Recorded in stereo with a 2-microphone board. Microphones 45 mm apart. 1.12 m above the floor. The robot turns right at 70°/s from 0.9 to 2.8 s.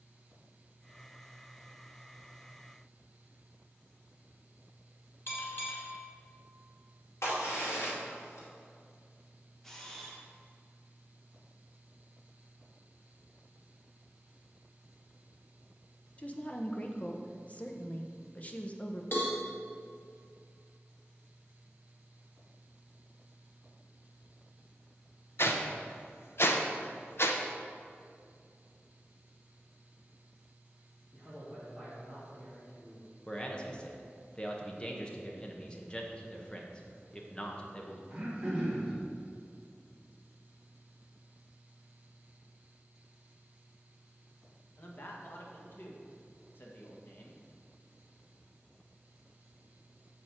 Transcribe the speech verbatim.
She was not ungrateful, certainly, but she was over. Whereas, he said, they ought to be dangerous to their enemies and gentle to their friends. If not, they will... And a bat thought of it too, said the old dame.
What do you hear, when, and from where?
5.3 s a bell: 55° left (ahead or behind), 2 m
7.2 s a crack: 85° left, 3 m
9.6 s a camera shutter: 10° left (ahead or behind), 1.2 m
16.2 s a woman speaking: 30° left (ahead or behind), 0.7 m
19.1 s a cowbell: 50° left (ahead or behind), 2 m
25.4 s a whoosh: 60° left (ahead or behind), 0.7 m
31.1 s a man speaking: 5° left (ahead or behind), 2.5 m
33.3 s a man speaking: 20° left (ahead or behind), 1.1 m
38.1 s throat clearing: 15° right (ahead or behind), 2 m
44.8 s a man speaking: 50° left (ahead or behind), 1.4 m